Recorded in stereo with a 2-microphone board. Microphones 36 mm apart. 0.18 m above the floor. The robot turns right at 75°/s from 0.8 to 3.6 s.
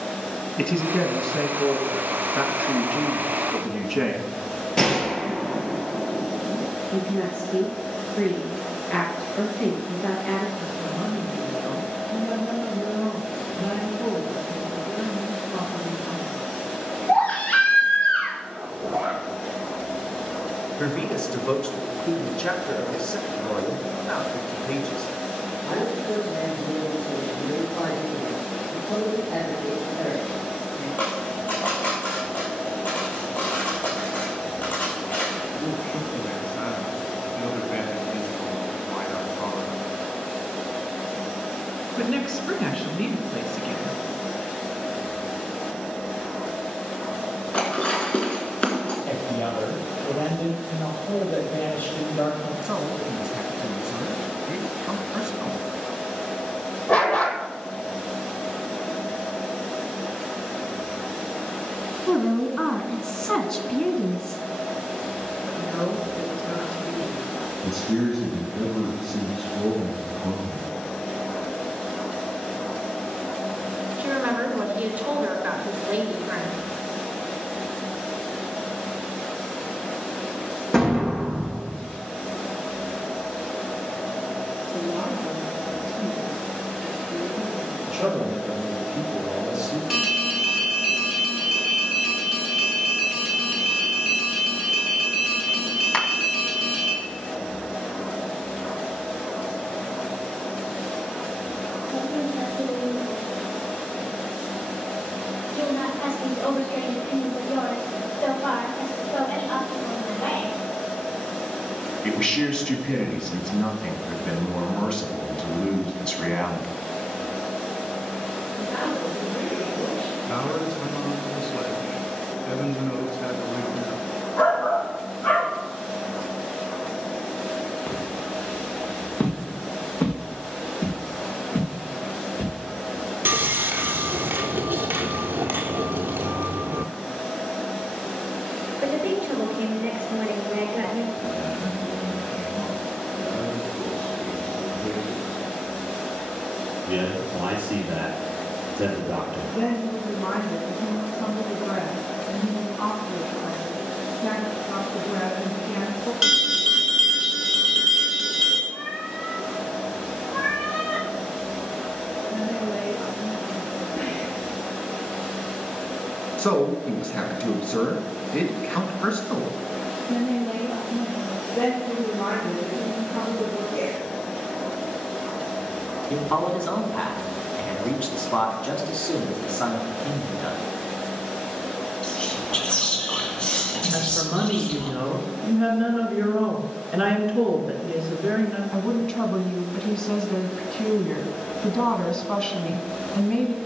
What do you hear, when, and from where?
0.6 s a man speaking: 135° left, 1.7 m; by 4.3 s 15° right, 1.7 m
4.8 s a gunshot: 15° left (ahead or behind), 1.7 m
6.9 s a woman speaking: 40° left (ahead or behind), 3.5 m
10.6 s a woman speaking: 60° left (ahead or behind), 4 m
17.1 s a baby crying: 55° left (ahead or behind), 2 m
18.4 s a zipper: 25° right (ahead or behind), 3 m
20.8 s a man speaking: 30° left (ahead or behind), 1.6 m
25.6 s a man speaking: 70° left (ahead or behind), 5.5 m
31.0 s a dropped coin: 60° left (ahead or behind), 6 m
35.5 s a man speaking: 40° left (ahead or behind), 1.4 m
42.0 s a woman speaking: 15° left (ahead or behind), 1.8 m
47.5 s dishes clattering: 35° left (ahead or behind), 1.6 m
49.1 s a man speaking: 70° left (ahead or behind), 4.5 m
52.6 s a man speaking: 20° right (ahead or behind), 1.2 m
56.9 s a dog barking: 50° left (ahead or behind), 1.3 m
62.1 s a woman speaking: 20° left (ahead or behind), 1.7 m
65.5 s a woman speaking: 30° left (ahead or behind), 3 m
67.6 s a man speaking: centre (ahead or behind), 1.9 m
74.0 s a woman speaking: 45° right (ahead or behind), 2.0 m
80.7 s an explosion: 15° left (ahead or behind), 3.5 m
84.7 s a woman speaking: 10° left (ahead or behind), 4 m
87.8 s a man speaking: 20° right (ahead or behind), 3.5 m
89.9 s an alarm: 10° right (ahead or behind), 2 m
95.9 s a clap: 25° left (ahead or behind), 1.1 m
101.9 s a woman speaking: 80° left, 6.5 m
105.5 s a woman speaking: 70° left (ahead or behind), 5 m
112.0 s a man speaking: 25° left (ahead or behind), 1.6 m
118.5 s a woman speaking: 60° left (ahead or behind), 3 m
120.3 s a man speaking: 25° left (ahead or behind), 1.9 m
124.4 s a shout: 50° left (ahead or behind), 2 m
127.9 s footsteps: 65° left (ahead or behind), 2.5 m; by 132.5 s 70° left (ahead or behind), 5.5 m
133.2 s sawing: 85° right, 0.9 m
138.8 s a woman speaking: 55° right (ahead or behind), 3 m
141.2 s a man speaking: 70° left (ahead or behind), 4.5 m
146.9 s a man speaking: 50° right (ahead or behind), 2.5 m
149.5 s a woman speaking: 50° left (ahead or behind), 1.7 m
156.2 s an alarm: 15° right (ahead or behind), 2 m
158.7 s a cat meowing: 80° left, 5.5 m
162.3 s a woman speaking: 25° left (ahead or behind), 3 m
164.0 s whispering: 65° left (ahead or behind), 3.5 m
166.4 s a man speaking: 35° left (ahead or behind), 1.8 m
170.1 s a woman speaking: 45° left (ahead or behind), 1.7 m
171.5 s a woman speaking: 65° left (ahead or behind), 4.5 m
173.7 s a man speaking: 70° left (ahead or behind), 5 m
176.1 s a man speaking: 40° left (ahead or behind), 2 m
182.0 s whispering: 30° left (ahead or behind), 1.2 m
183.9 s a woman speaking: 20° right (ahead or behind), 2.5 m
188.7 s a woman speaking: 25° left (ahead or behind), 1.5 m